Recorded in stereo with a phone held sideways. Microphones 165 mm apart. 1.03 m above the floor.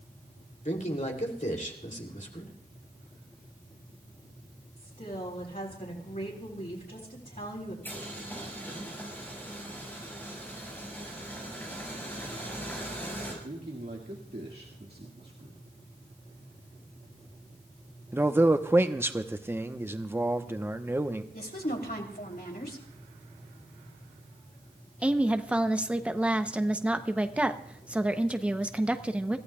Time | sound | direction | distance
0.7 | a man speaking | 50° left (ahead or behind) | 3 m
4.8 | a woman speaking | 65° left (ahead or behind) | 3.5 m
7.8 | boiling | 10° left (ahead or behind) | 5.5 m
13.4 | a man speaking | 75° right (ahead or behind) | 2.0 m
18.1 | a man speaking | 15° right (ahead or behind) | 0.8 m
21.3 | a woman speaking | 70° left (ahead or behind) | 3 m
25.0 | a woman speaking | 5° right (ahead or behind) | 0.7 m